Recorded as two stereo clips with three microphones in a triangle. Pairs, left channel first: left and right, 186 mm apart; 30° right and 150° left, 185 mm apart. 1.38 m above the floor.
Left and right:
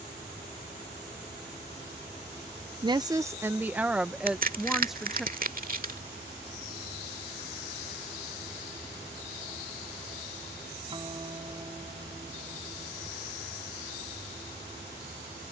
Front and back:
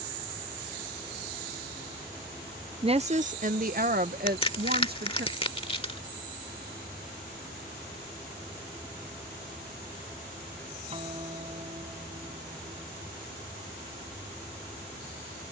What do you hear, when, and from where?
2.8 s a woman speaking: 150° right; by 5.3 s straight behind
4.3 s a crack: 80° right
10.9 s a guitar: 155° right